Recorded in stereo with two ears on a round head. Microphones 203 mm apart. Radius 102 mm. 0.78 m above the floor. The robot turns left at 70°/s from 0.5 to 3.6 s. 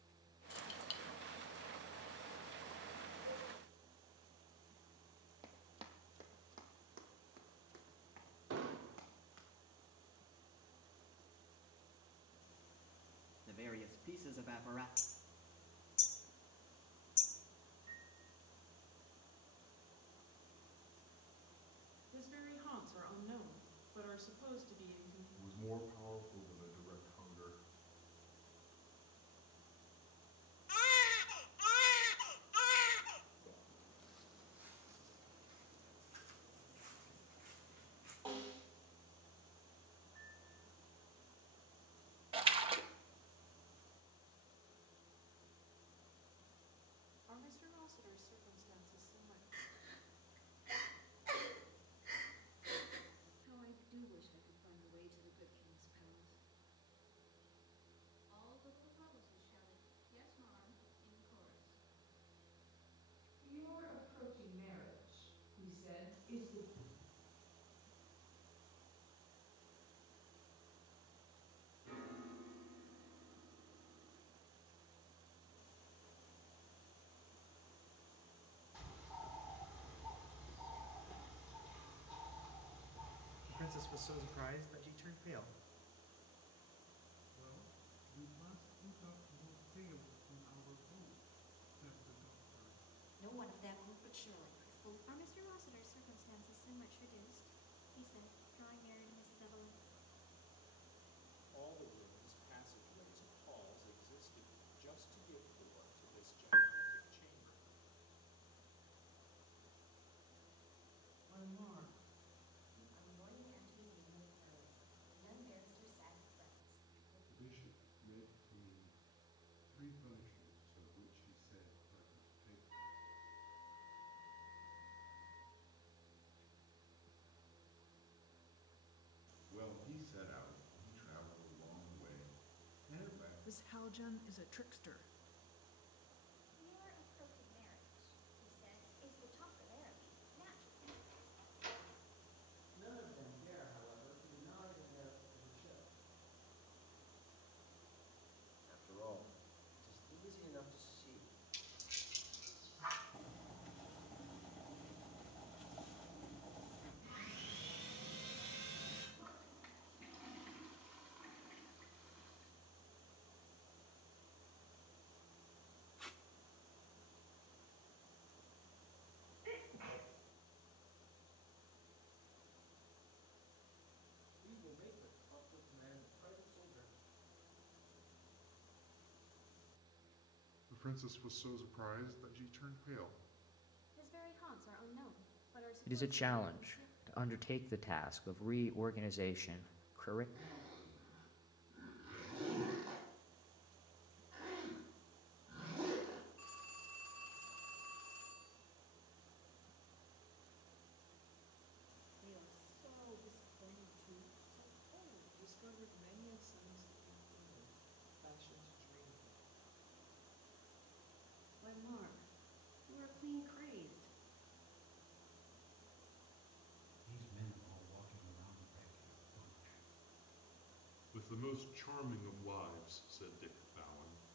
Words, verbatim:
The various pieces of apparatus. His very haunts are unknown, but are supposed to be in confusion. It was more powerful than a direct hunger. Are Mister Rossiter's circumstances similar? How I do wish I could find the way to the good king's palace. All the little Wallaces shouted, "Yes, Marm," in chorus. Your approaching marriage, he said, is the... The princess was so surprised that she turned pale. Well, you must put up your sails to our boat, said the doctor. No one of them moved but Shirley, who fully... Are Mister Rossiter's circumstances so much reduced? He said, drawing nearer to Missus Evelyn. All the rooms, passageways, and halls existed just to give form to this gigantic chamber. Well, Mark, on the morning after the engagement with Earl, the young barrister sat at breakfast. The bishop read to me three punishments, of which he said I was to take. Well, he set out. He traveled a long way. And back. This Haljan is a trickster. Your approaching marriage, he said, is the talk of Araby, naturally. None of them dare, however, to deny the merits of the ship. After all, it is easy enough to see. We will make the topless man a private soldier. The princess was so surprised that she turned pale. His very haunts are unknown, but are... It is a challenge to undertake the task of reorganization, curriculum. They are so disappointing too. So old. Discovered many a sunny-sleeping queen, fashioned to dream from. Why, Mark, you are clean crazed. These men are all walking around wreck in a bunch. With the most charming of wives, said Dick, bowing.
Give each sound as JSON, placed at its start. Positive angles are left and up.
{"t": 0.5, "sound": "keys jangling", "side_deg": 45, "distance_m": 1.0}
{"t": 3.2, "sound": "a cowbell", "side_deg": -60, "distance_m": 8.0}
{"t": 5.4, "sound": "running footsteps", "side_deg": -20, "distance_m": 1.7}
{"t": 8.5, "sound": "an explosion", "side_deg": -55, "distance_m": 0.6}
{"t": 13.5, "sound": "a man speaking", "side_deg": -10, "distance_m": 1.2}
{"t": 15.0, "sound": "hammering", "side_deg": 40, "distance_m": 3.5}
{"t": 17.9, "sound": "a piano", "side_deg": -30, "distance_m": 4.5}
{"t": 22.1, "sound": "a woman speaking", "side_deg": -65, "distance_m": 3.0}
{"t": 25.4, "sound": "a man speaking", "side_deg": -5, "distance_m": 2.5}
{"t": 30.7, "sound": "a baby crying", "side_deg": 35, "distance_m": 0.6}
{"t": 33.4, "sound": "footsteps", "side_deg": 15, "distance_m": 1.5}
{"t": 38.2, "sound": "a snare drum", "side_deg": -20, "distance_m": 3.5}
{"t": 40.1, "sound": "a piano", "side_deg": -40, "distance_m": 4.5}
{"t": 42.3, "sound": "a splash", "side_deg": -25, "distance_m": 0.8}
{"t": 47.3, "sound": "a woman speaking", "side_deg": -20, "distance_m": 2.5}
{"t": 49.5, "sound": "crying", "side_deg": -40, "distance_m": 2.5}
{"t": 53.4, "sound": "a woman speaking", "side_deg": -50, "distance_m": 8.5}
{"t": 58.3, "sound": "a woman speaking", "side_deg": -80, "distance_m": 7.5}
{"t": 63.4, "sound": "a woman speaking", "side_deg": -25, "distance_m": 9.0}
{"t": 66.8, "sound": "a cupboard door", "side_deg": -65, "distance_m": 3.0}
{"t": 71.8, "sound": "a piano", "side_deg": -75, "distance_m": 7.5}
{"t": 78.7, "sound": "a bird", "side_deg": -10, "distance_m": 5.5}
{"t": 83.5, "sound": "a man speaking", "side_deg": -55, "distance_m": 1.5}
{"t": 87.3, "sound": "a man speaking", "side_deg": -30, "distance_m": 6.0}
{"t": 93.2, "sound": "a woman speaking", "side_deg": 40, "distance_m": 3.0}
{"t": 95.1, "sound": "a woman speaking", "side_deg": 45, "distance_m": 1.4}
{"t": 101.5, "sound": "a man speaking", "side_deg": 40, "distance_m": 1.7}
{"t": 106.5, "sound": "a piano", "side_deg": -20, "distance_m": 0.5}
{"t": 111.3, "sound": "a woman speaking", "side_deg": -25, "distance_m": 5.0}
{"t": 112.9, "sound": "a woman speaking", "side_deg": -20, "distance_m": 4.5}
{"t": 117.3, "sound": "a man speaking", "side_deg": -65, "distance_m": 6.5}
{"t": 122.7, "sound": "a flute", "side_deg": -60, "distance_m": 6.0}
{"t": 129.5, "sound": "a man speaking", "side_deg": -65, "distance_m": 4.0}
{"t": 133.4, "sound": "a woman speaking", "side_deg": 55, "distance_m": 0.7}
{"t": 136.6, "sound": "a woman speaking", "side_deg": -5, "distance_m": 4.0}
{"t": 140.8, "sound": "a sliding door", "side_deg": -35, "distance_m": 1.6}
{"t": 142.7, "sound": "a man speaking", "side_deg": -60, "distance_m": 4.5}
{"t": 148.7, "sound": "a man speaking", "side_deg": 5, "distance_m": 3.5}
{"t": 151.5, "sound": "a rattle", "side_deg": -15, "distance_m": 4.0}
{"t": 153.1, "sound": "boiling", "side_deg": 0, "distance_m": 4.5}
{"t": 157.0, "sound": "sawing", "side_deg": -45, "distance_m": 4.0}
{"t": 159.2, "sound": "a toilet flushing", "side_deg": -5, "distance_m": 3.5}
{"t": 166.0, "sound": "tape being pulled", "side_deg": 0, "distance_m": 0.6}
{"t": 169.4, "sound": "a sneeze", "side_deg": -75, "distance_m": 1.9}
{"t": 174.4, "sound": "a man speaking", "side_deg": -70, "distance_m": 3.5}
{"t": 180.7, "sound": "a man speaking", "side_deg": -65, "distance_m": 1.3}
{"t": 184.0, "sound": "a woman speaking", "side_deg": 10, "distance_m": 2.0}
{"t": 185.9, "sound": "a man speaking", "side_deg": 10, "distance_m": 0.5}
{"t": 190.3, "sound": "a zipper", "side_deg": -25, "distance_m": 9.5}
{"t": 196.4, "sound": "a phone ringing", "side_deg": 10, "distance_m": 3.5}
{"t": 202.2, "sound": "a woman speaking", "side_deg": -35, "distance_m": 1.8}
{"t": 205.3, "sound": "a woman speaking", "side_deg": -45, "distance_m": 2.0}
{"t": 211.6, "sound": "a woman speaking", "side_deg": -40, "distance_m": 1.9}
{"t": 217.1, "sound": "a man speaking", "side_deg": -35, "distance_m": 8.5}
{"t": 221.1, "sound": "a man speaking", "side_deg": 45, "distance_m": 2.5}